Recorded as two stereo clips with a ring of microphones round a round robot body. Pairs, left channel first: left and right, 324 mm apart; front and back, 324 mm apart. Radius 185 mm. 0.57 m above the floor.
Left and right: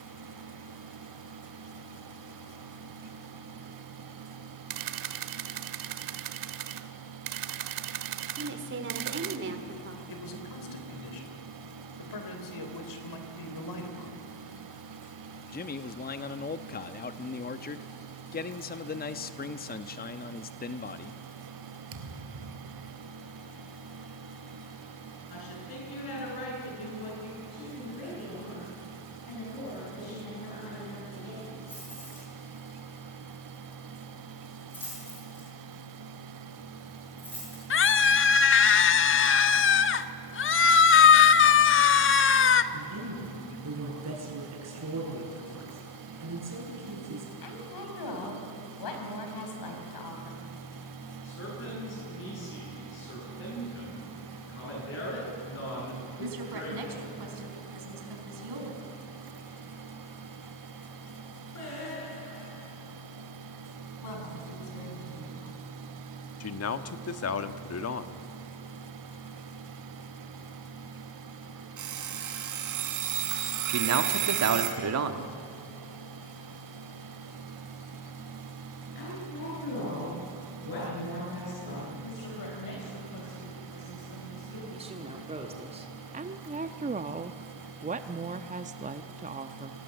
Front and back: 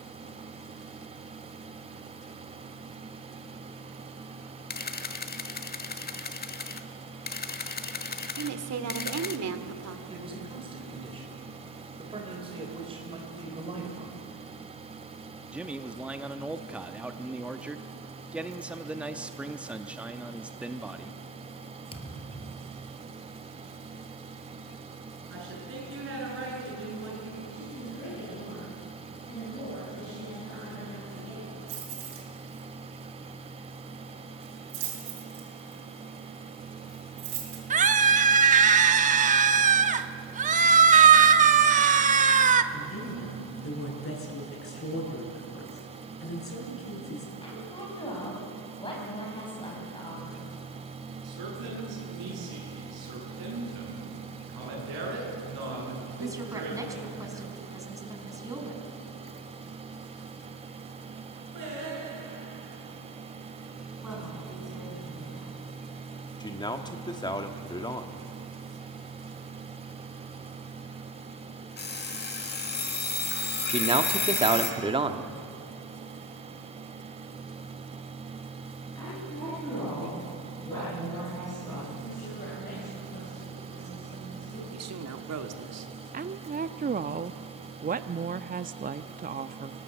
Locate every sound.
4.7 s a camera shutter: 65° right, 1.1 m
8.4 s a woman speaking: 145° right, 1.9 m
10.1 s a man speaking: 105° left, 3.5 m
15.5 s a man speaking: 100° left, 0.7 m
21.9 s a thud: 75° right, 2.0 m
25.3 s a woman speaking: 120° left, 6.5 m
27.5 s a woman speaking: 75° left, 6 m
31.7 s keys jangling: 175° left, 6.5 m
37.7 s a scream: 125° left, 1.0 m
42.7 s a woman speaking: 50° right, 7 m
47.4 s a woman speaking: 75° left, 5 m
51.2 s a man speaking: 150° left, 8.5 m
56.2 s a woman speaking: 100° right, 4.5 m
61.5 s singing: 140° left, 7.5 m
64.0 s a woman speaking: 90° left, 6 m
66.4 s a man speaking: 75° left, 1.1 m
71.8 s an alarm clock: 60° right, 3 m
73.7 s a man speaking: 110° right, 1.2 m
79.0 s a woman speaking: 80° left, 8.5 m
82.0 s a woman speaking: 65° left, 4 m
84.7 s a woman speaking: 160° right, 1.8 m
86.1 s a woman speaking: 135° right, 0.6 m